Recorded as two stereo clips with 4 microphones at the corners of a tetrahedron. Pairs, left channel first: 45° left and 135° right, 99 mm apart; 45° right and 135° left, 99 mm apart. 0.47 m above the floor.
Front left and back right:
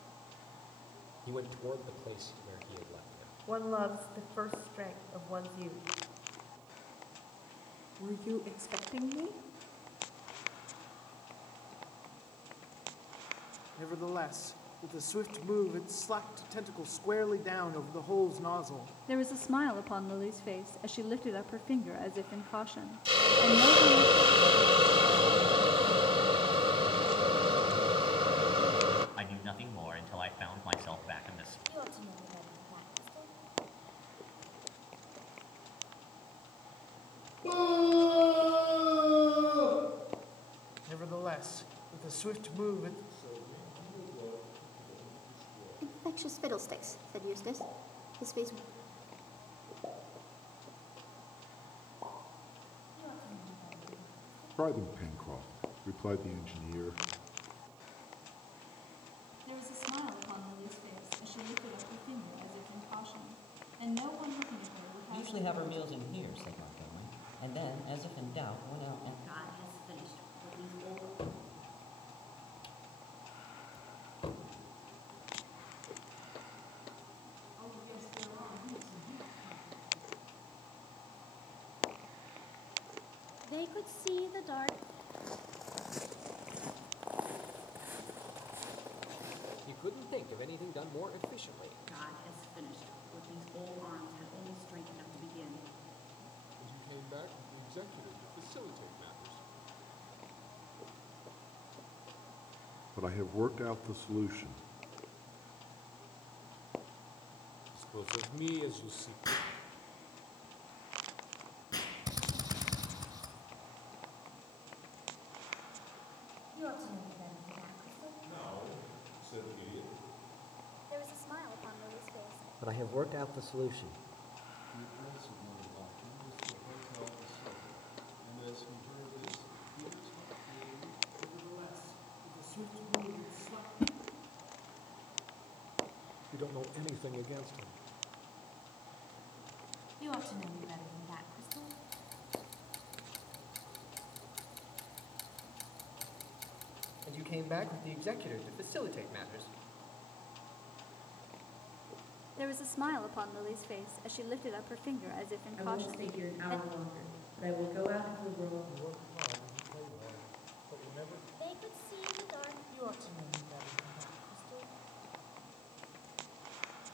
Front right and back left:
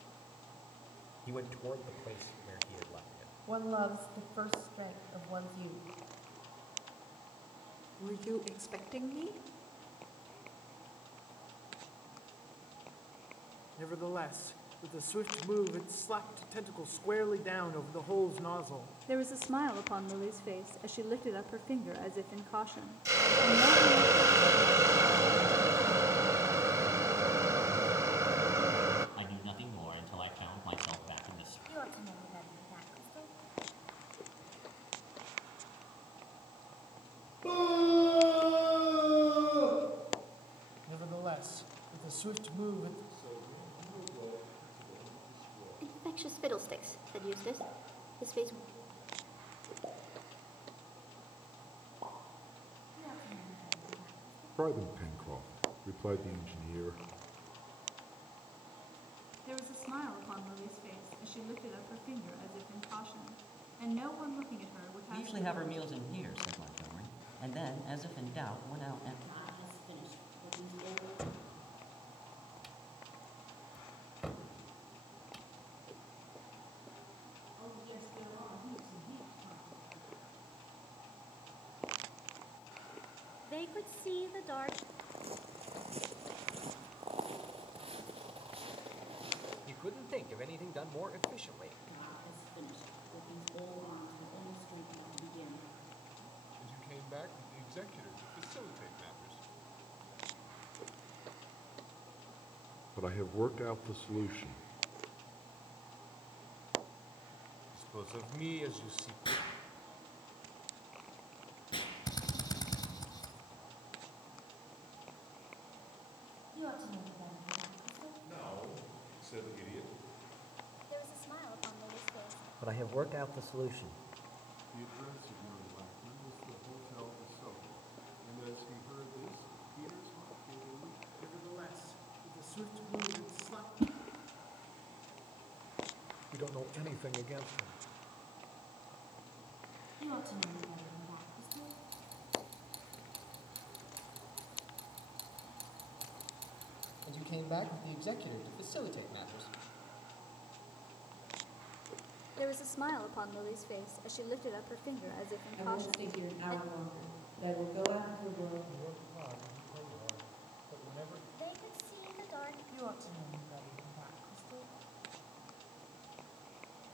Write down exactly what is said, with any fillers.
He went toward the place where he had left him. One loves the first strength of one's youth. Were you expecting me? Nevertheless, with a swift move, it slapped a tentacle squarely down over the hole's nozzle. There was a smile upon Lily's face as she lifted up her finger as if in caution. And I knew nothing more until I found myself back in this. You ought to know better than that, Crystal. Nevertheless, with a swift move, it... Infectious fiddlesticks, said Eustace. His face... Try them, Pencroft, replied the engineer. There was a smile upon Lily's face as she lifted up her finger as if in caution, and no one looking at her would have... We usually have our meals in here, said Montgomery, and then, as if in doubt, went out and... God has finished what he's ordered. They could see the dark. You couldn't think of anything done more efficiently. God has finished what these old arms had only strength enough to begin. And you came back with the executor to facilitate matters. But I have worked out the solution. Dispose of me as you see fit. You ought to know better than that, Crystal. No, said the idiot. There was a smile upon Lily's face. But I have worked out the solution. The address of your doctor was to Hotel the Silver, and as he heard this, the ears were clearly. Nevertheless, with a swift move and slap. You don't know anything against her. You ought to know better than that, Crystal. And you came back with the executor to facilitate matters. There was a smile upon Lily's face as she lifted up her finger as if in I caution. I won't stay here an hour and longer, but I will go out into the world and work hard and play hard. But remember, they could see in the dark. You ought to know better than that, Crystal.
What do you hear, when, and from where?
1.3 s a man speaking: 110° right, 2.5 m
3.5 s a woman speaking: 155° left, 1.8 m
8.0 s a woman speaking: 130° right, 1.4 m
13.8 s a man speaking: 10° left, 1.0 m
19.1 s a woman speaking: 110° left, 0.8 m
23.1 s a hiss: 165° right, 0.9 m
29.2 s a man speaking: 35° right, 3 m
31.7 s a woman speaking: 115° right, 2 m
37.4 s a scream: 30° left, 8.5 m
40.9 s a man speaking: 125° left, 1.9 m
43.1 s a man speaking: 90° left, 6 m
45.8 s a woman speaking: 165° right, 1.4 m
47.6 s a pop: 155° left, 4.5 m
53.0 s a woman speaking: 65° left, 3.5 m
54.6 s a man speaking: 105° left, 1.1 m
59.5 s a woman speaking: 145° right, 3.5 m
65.1 s a man speaking: 40° left, 2.5 m
69.2 s a woman speaking: 145° left, 6.5 m
71.2 s a cupboard door: 45° left, 1.8 m
77.6 s a woman speaking: 165° left, 4.5 m
83.5 s a woman speaking: 20° left, 1.1 m
84.8 s footsteps: 115° left, 1.5 m; by 89.6 s 165° left, 4 m
89.7 s a man speaking: 55° left, 1.2 m
91.9 s a woman speaking: 40° right, 6.5 m
96.6 s a man speaking: 145° right, 1.9 m
103.0 s a man speaking: 105° right, 0.9 m
107.7 s a man speaking: 55° left, 1.3 m
109.2 s an explosion: 5° right, 5 m
112.1 s a drill: 90° right, 3 m
116.5 s a woman speaking: 170° left, 3 m
118.2 s a man speaking: 45° left, 9.5 m
120.9 s a woman speaking: 85° right, 1.6 m
122.6 s a man speaking: 170° right, 1.1 m
124.7 s a man speaking: 65° left, 2.5 m
131.2 s a man speaking: 135° right, 5.5 m
133.8 s a whoosh: 120° left, 0.6 m
136.3 s a man speaking: 160° right, 1.2 m
140.0 s a woman speaking: 130° left, 4 m
141.5 s ticking: 135° left, 3.5 m
147.1 s a man speaking: 65° right, 2.5 m
152.4 s a woman speaking: 75° right, 1.2 m
155.6 s a woman speaking: 160° left, 8 m
158.7 s a man speaking: 85° left, 1.9 m
161.3 s a woman speaking: 10° left, 2 m
162.7 s a woman speaking: 170° right, 2 m